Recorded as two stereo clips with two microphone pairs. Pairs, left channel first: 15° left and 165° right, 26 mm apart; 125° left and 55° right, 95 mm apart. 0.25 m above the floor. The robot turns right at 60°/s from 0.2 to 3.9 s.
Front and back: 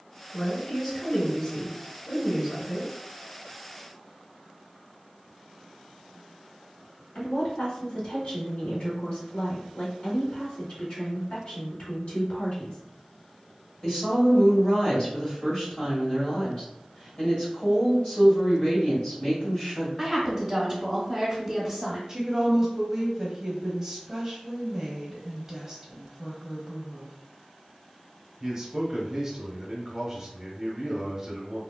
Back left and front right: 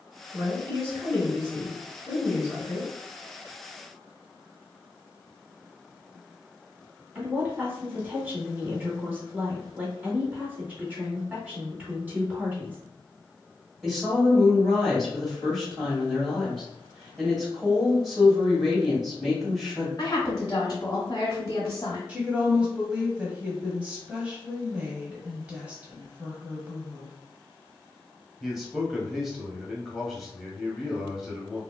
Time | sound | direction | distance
0.3 | a woman speaking | 50° left | 1.6 m
7.2 | a woman speaking | 10° left | 1.8 m
13.8 | a woman speaking | 35° left | 1.7 m
20.0 | a woman speaking | 120° left | 1.2 m
22.1 | a woman speaking | 120° right | 1.1 m
28.4 | a man speaking | 140° right | 1.0 m